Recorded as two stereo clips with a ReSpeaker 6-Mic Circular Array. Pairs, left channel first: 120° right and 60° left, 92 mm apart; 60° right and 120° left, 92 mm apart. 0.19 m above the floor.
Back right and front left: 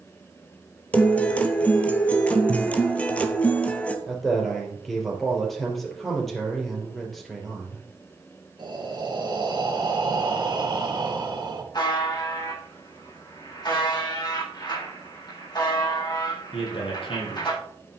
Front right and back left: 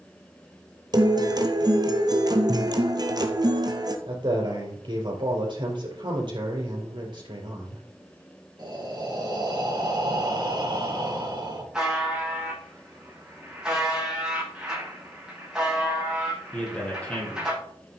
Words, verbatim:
At that, I gave up all attempts at commentary and read straight on. He had got a kangaroo.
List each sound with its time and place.
0.9 s a guitar: 165° left, 1.3 m
4.1 s a man speaking: 150° left, 4.5 m
8.6 s breathing: 85° left, 2.5 m
11.7 s a buzzer: 160° right, 7 m
16.5 s a man speaking: 135° right, 5.5 m